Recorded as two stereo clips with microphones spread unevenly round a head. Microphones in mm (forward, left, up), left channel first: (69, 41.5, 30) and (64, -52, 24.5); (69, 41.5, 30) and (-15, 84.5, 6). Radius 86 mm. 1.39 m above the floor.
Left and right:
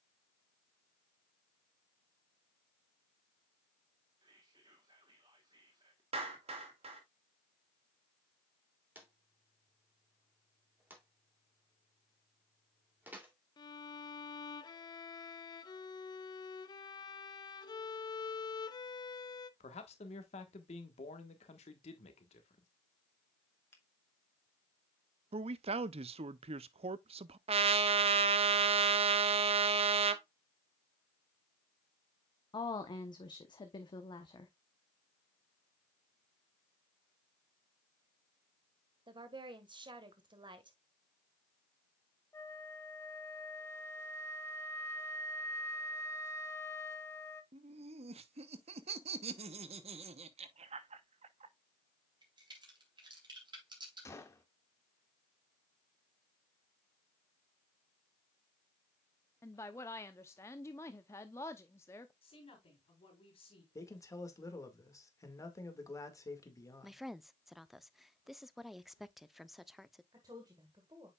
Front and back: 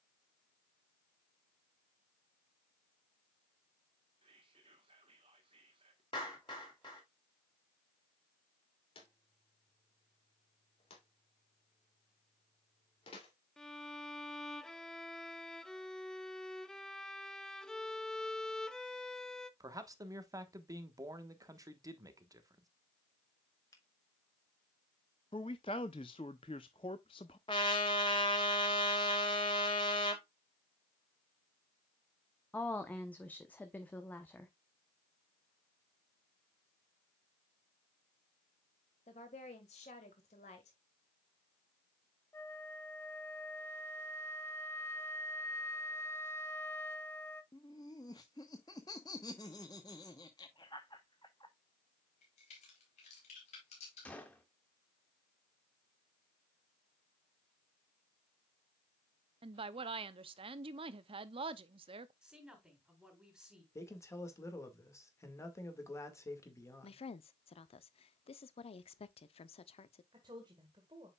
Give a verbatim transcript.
Perhaps the mere fact of being born in the country did make a difference. For we found his sword-pierced corpse upon... All Anne's wishes had been for the latter. The barbarians shouted with delight. And by what I understand, you might have had lodgings there. Say nothing of what we've seen. They can tell us little of this, and nothing of the glad safety beyond. My friends, said Athos, this is what I expected from such hearts. I've told you that before.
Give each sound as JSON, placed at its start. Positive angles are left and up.
{"t": 4.2, "sound": "whispering", "azimuth_deg": -155, "distance_m": 1.4}
{"t": 6.1, "sound": "a clap", "azimuth_deg": -90, "distance_m": 2.5}
{"t": 8.9, "sound": "a drawer", "azimuth_deg": -25, "distance_m": 2.5}
{"t": 13.6, "sound": "a violin", "azimuth_deg": 50, "distance_m": 0.6}
{"t": 19.6, "sound": "a man speaking", "azimuth_deg": 100, "distance_m": 1.3}
{"t": 23.7, "sound": "a finger snap", "azimuth_deg": 25, "distance_m": 2.5}
{"t": 25.3, "sound": "a man speaking", "azimuth_deg": -85, "distance_m": 0.5}
{"t": 27.5, "sound": "a trumpet", "azimuth_deg": -90, "distance_m": 0.8}
{"t": 32.5, "sound": "a woman speaking", "azimuth_deg": 50, "distance_m": 0.9}
{"t": 39.1, "sound": "a woman speaking", "azimuth_deg": -60, "distance_m": 1.6}
{"t": 42.3, "sound": "a flute", "azimuth_deg": 30, "distance_m": 0.8}
{"t": 47.5, "sound": "laughter", "azimuth_deg": -95, "distance_m": 0.9}
{"t": 52.2, "sound": "a crack", "azimuth_deg": -55, "distance_m": 3.5}
{"t": 54.0, "sound": "a gunshot", "azimuth_deg": 35, "distance_m": 1.5}
{"t": 59.4, "sound": "a woman speaking", "azimuth_deg": 155, "distance_m": 0.5}
{"t": 62.2, "sound": "a woman speaking", "azimuth_deg": 70, "distance_m": 4.5}
{"t": 63.8, "sound": "a man speaking", "azimuth_deg": 30, "distance_m": 2.0}
{"t": 66.8, "sound": "a woman speaking", "azimuth_deg": -5, "distance_m": 0.7}
{"t": 70.1, "sound": "a woman speaking", "azimuth_deg": -155, "distance_m": 1.6}